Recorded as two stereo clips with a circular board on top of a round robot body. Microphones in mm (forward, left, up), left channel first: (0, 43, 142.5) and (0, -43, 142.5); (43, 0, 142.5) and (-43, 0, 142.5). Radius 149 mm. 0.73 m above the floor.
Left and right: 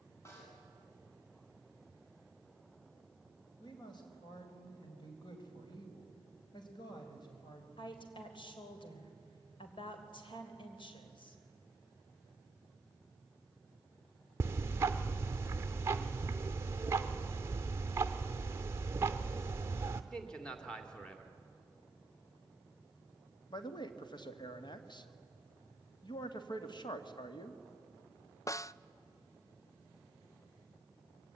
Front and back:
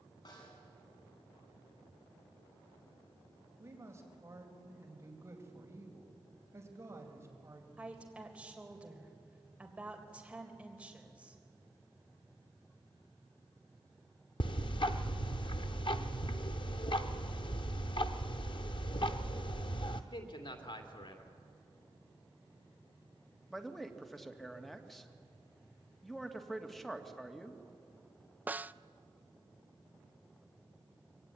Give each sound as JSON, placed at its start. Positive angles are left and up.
{"t": 0.2, "sound": "a snare drum", "azimuth_deg": 30, "distance_m": 7.5}
{"t": 3.6, "sound": "a man speaking", "azimuth_deg": 120, "distance_m": 4.5}
{"t": 7.8, "sound": "a woman speaking", "azimuth_deg": 105, "distance_m": 3.5}
{"t": 14.4, "sound": "ticking", "azimuth_deg": -30, "distance_m": 0.6}
{"t": 20.1, "sound": "a man speaking", "azimuth_deg": 10, "distance_m": 3.0}
{"t": 23.5, "sound": "a man speaking", "azimuth_deg": 85, "distance_m": 2.0}
{"t": 28.5, "sound": "a snare drum", "azimuth_deg": 115, "distance_m": 0.6}